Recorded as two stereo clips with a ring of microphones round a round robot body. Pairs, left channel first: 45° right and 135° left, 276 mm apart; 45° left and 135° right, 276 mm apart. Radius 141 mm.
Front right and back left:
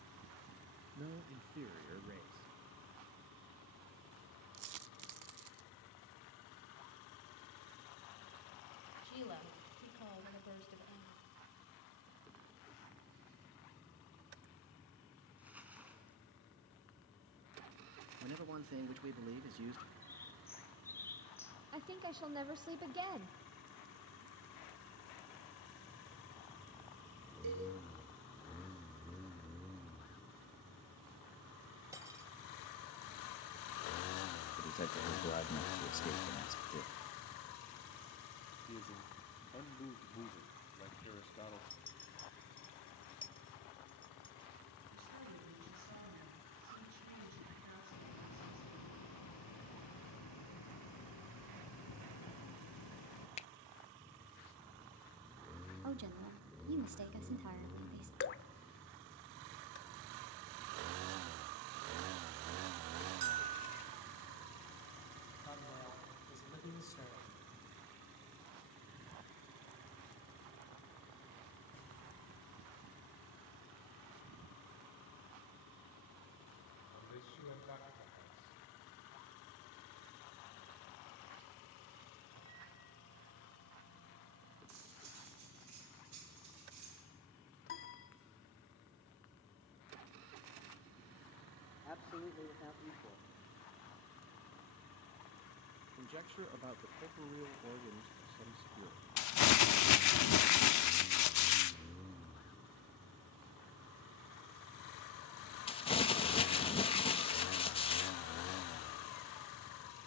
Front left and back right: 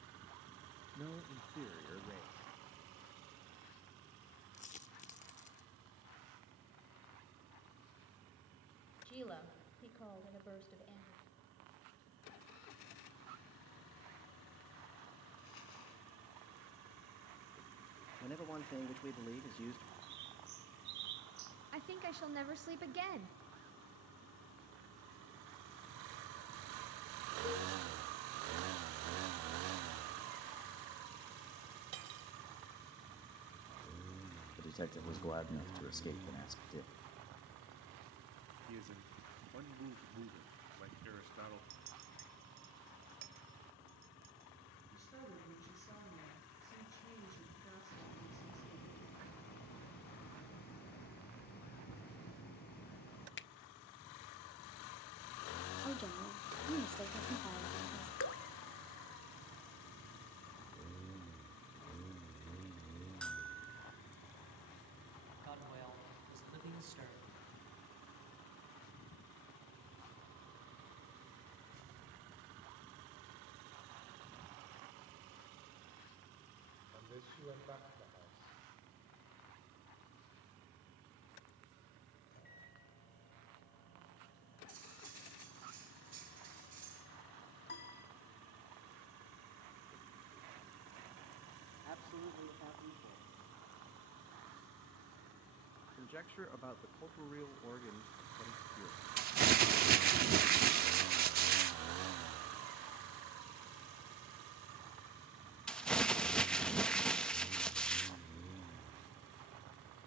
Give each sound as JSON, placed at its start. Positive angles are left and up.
{"t": 0.9, "sound": "a man speaking", "azimuth_deg": 145, "distance_m": 0.6}
{"t": 4.5, "sound": "a dropped coin", "azimuth_deg": 110, "distance_m": 0.6}
{"t": 9.1, "sound": "a woman speaking", "azimuth_deg": -40, "distance_m": 3.5}
{"t": 15.4, "sound": "crumpling", "azimuth_deg": 50, "distance_m": 3.0}
{"t": 18.2, "sound": "a man speaking", "azimuth_deg": 130, "distance_m": 0.8}
{"t": 20.0, "sound": "a bird", "azimuth_deg": -125, "distance_m": 1.7}
{"t": 21.7, "sound": "a woman speaking", "azimuth_deg": -160, "distance_m": 0.8}
{"t": 27.4, "sound": "a cowbell", "azimuth_deg": 120, "distance_m": 7.5}
{"t": 31.9, "sound": "cutlery clinking", "azimuth_deg": -145, "distance_m": 2.5}
{"t": 34.6, "sound": "a man speaking", "azimuth_deg": -20, "distance_m": 1.0}
{"t": 38.7, "sound": "a man speaking", "azimuth_deg": -110, "distance_m": 1.7}
{"t": 41.7, "sound": "a clink", "azimuth_deg": -115, "distance_m": 2.5}
{"t": 44.9, "sound": "a woman speaking", "azimuth_deg": 125, "distance_m": 10.0}
{"t": 47.9, "sound": "a hiss", "azimuth_deg": -10, "distance_m": 6.0}
{"t": 53.4, "sound": "a finger snap", "azimuth_deg": 15, "distance_m": 0.5}
{"t": 55.8, "sound": "a woman speaking", "azimuth_deg": 130, "distance_m": 1.6}
{"t": 58.2, "sound": "dripping", "azimuth_deg": 5, "distance_m": 0.5}
{"t": 63.2, "sound": "a bell", "azimuth_deg": 130, "distance_m": 0.9}
{"t": 65.4, "sound": "a man speaking", "azimuth_deg": -125, "distance_m": 4.5}
{"t": 71.7, "sound": "an explosion", "azimuth_deg": -130, "distance_m": 5.5}
{"t": 76.9, "sound": "a man speaking", "azimuth_deg": -60, "distance_m": 3.5}
{"t": 82.3, "sound": "a microwave", "azimuth_deg": 105, "distance_m": 3.5}
{"t": 84.7, "sound": "cutlery clinking", "azimuth_deg": 165, "distance_m": 7.5}
{"t": 87.7, "sound": "a piano", "azimuth_deg": -5, "distance_m": 1.8}
{"t": 91.8, "sound": "a man speaking", "azimuth_deg": -130, "distance_m": 2.0}
{"t": 96.0, "sound": "a man speaking", "azimuth_deg": 120, "distance_m": 0.8}
{"t": 99.2, "sound": "crumpling", "azimuth_deg": -75, "distance_m": 0.8}
{"t": 105.7, "sound": "crumpling", "azimuth_deg": -35, "distance_m": 1.0}